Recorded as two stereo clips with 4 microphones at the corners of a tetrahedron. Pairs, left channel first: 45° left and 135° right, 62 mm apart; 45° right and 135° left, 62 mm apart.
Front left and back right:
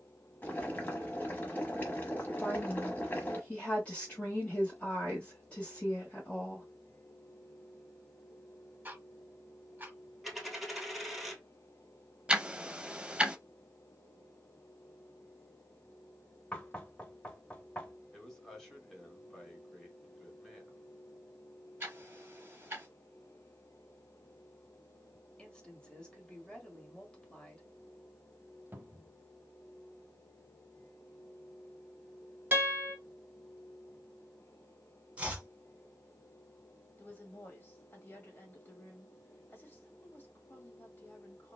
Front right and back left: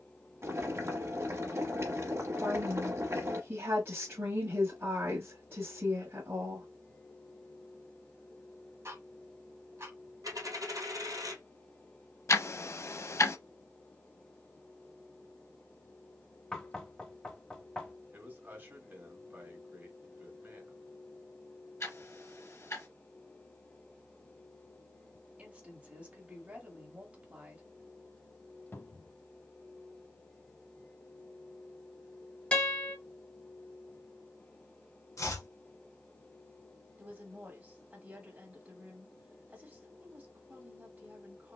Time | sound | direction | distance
0.4 | boiling | 105° left | 1.2 m
2.4 | a woman speaking | 105° left | 1.3 m
8.8 | ticking | 165° left | 1.0 m
10.2 | a dropped coin | 140° left | 1.2 m
12.3 | ticking | 65° right | 0.5 m
16.5 | knocking | 15° left | 0.9 m
18.1 | a man speaking | 120° left | 1.6 m
21.8 | ticking | 80° right | 2 m
25.4 | a woman speaking | 100° left | 1.4 m
28.7 | a cupboard door | 85° right | 0.9 m
32.5 | a guitar | 95° right | 1.5 m
35.2 | chopping | 65° right | 1.1 m
37.0 | a woman speaking | 85° left | 1.7 m